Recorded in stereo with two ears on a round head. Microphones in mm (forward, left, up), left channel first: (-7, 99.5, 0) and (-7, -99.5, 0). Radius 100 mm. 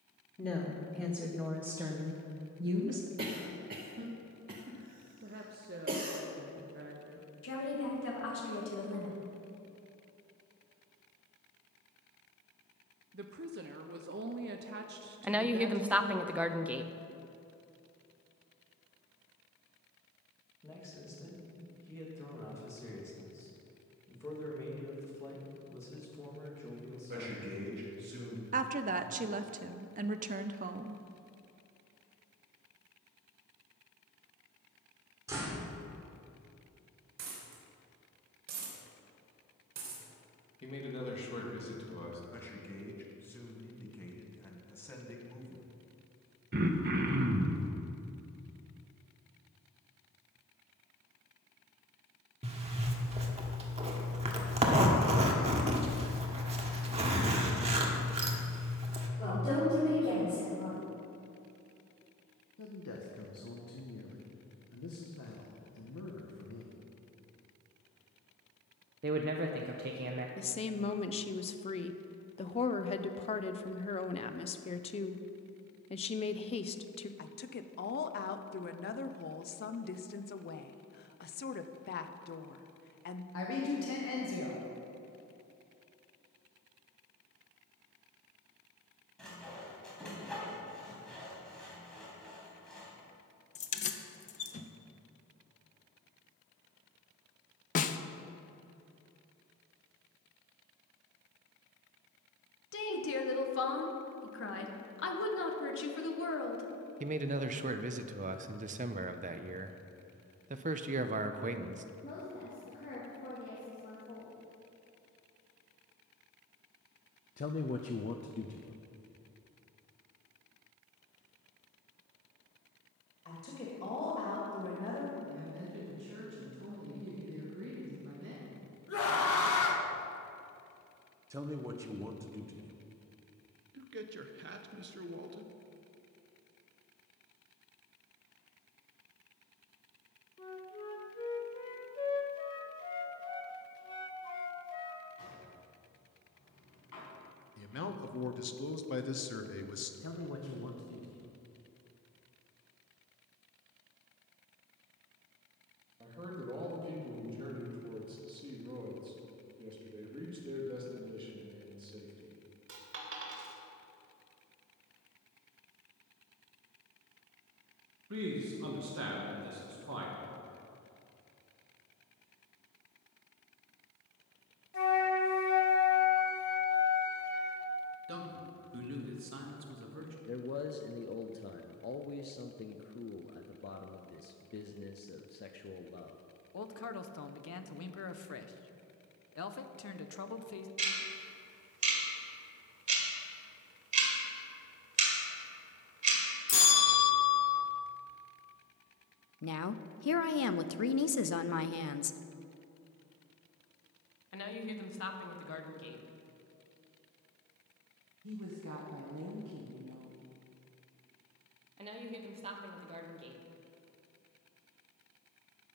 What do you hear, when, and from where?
0.4 s a woman speaking: 25° left (ahead or behind), 1.6 m; by 3.1 s 65° right (ahead or behind), 1.1 m
3.2 s a cough: 40° right (ahead or behind), 1.1 m
5.2 s a woman speaking: 45° right (ahead or behind), 0.8 m
7.4 s a woman speaking: 60° left (ahead or behind), 1.8 m
13.1 s a woman speaking: 50° right (ahead or behind), 0.6 m
15.2 s a woman speaking: 5° right (ahead or behind), 0.6 m
20.6 s a man speaking: 15° left (ahead or behind), 2.5 m
27.1 s a man speaking: 50° right (ahead or behind), 3 m
28.5 s a woman speaking: 35° right (ahead or behind), 0.6 m
35.3 s a door slam: 15° right (ahead or behind), 3 m
37.2 s a dropped coin: 65° right (ahead or behind), 3 m
40.6 s a man speaking: 25° left (ahead or behind), 1.9 m
42.3 s a man speaking: 10° left (ahead or behind), 1.8 m
46.5 s throat clearing: 45° right (ahead or behind), 0.9 m
52.4 s a zipper: 30° right (ahead or behind), 1.3 m
59.2 s a woman speaking: 30° left (ahead or behind), 4.5 m
62.6 s a man speaking: 80° left, 1.3 m
69.0 s a man speaking: 45° right (ahead or behind), 0.7 m
70.4 s a woman speaking: 30° left (ahead or behind), 0.6 m
77.2 s a woman speaking: 50° left (ahead or behind), 0.7 m
83.3 s a woman speaking: 70° left (ahead or behind), 1.6 m
89.2 s sawing: 5° left (ahead or behind), 3.5 m
93.5 s keys jangling: 35° left (ahead or behind), 0.8 m
97.8 s a snare drum: 35° left (ahead or behind), 0.6 m
102.7 s a woman speaking: 60° left (ahead or behind), 1.4 m
107.0 s a man speaking: 35° right (ahead or behind), 0.6 m
112.0 s a woman speaking: 35° left (ahead or behind), 1.9 m
117.4 s a man speaking: 35° left (ahead or behind), 0.6 m
123.2 s a woman speaking: 35° left (ahead or behind), 2 m
125.2 s a woman speaking: 55° right (ahead or behind), 2 m
128.9 s a scream: 75° left (ahead or behind), 1.8 m
131.3 s a man speaking: 15° right (ahead or behind), 0.9 m
133.7 s a man speaking: 50° right (ahead or behind), 0.8 m
140.4 s a flute: 20° left (ahead or behind), 1.0 m
145.2 s a drawer: 75° left (ahead or behind), 4.5 m
147.6 s a man speaking: 60° left (ahead or behind), 0.9 m
150.0 s a man speaking: 80° left, 1.0 m
156.0 s a man speaking: 25° right (ahead or behind), 1.9 m
162.7 s a dropped coin: 60° right (ahead or behind), 2.0 m
168.1 s a man speaking: 70° right (ahead or behind), 1.6 m
174.7 s a flute: 75° left (ahead or behind), 2.5 m
178.1 s a man speaking: 65° right (ahead or behind), 1.8 m
180.2 s a man speaking: 50° left (ahead or behind), 0.6 m
186.5 s a man speaking: 70° left (ahead or behind), 0.8 m
190.8 s ticking: 35° right (ahead or behind), 1.9 m
196.5 s a bell: 35° left (ahead or behind), 2 m
199.4 s a woman speaking: 80° left, 0.6 m
204.3 s a woman speaking: 70° left (ahead or behind), 1.2 m
208.2 s a woman speaking: 85° right, 1.2 m
211.8 s a woman speaking: 30° right (ahead or behind), 1.1 m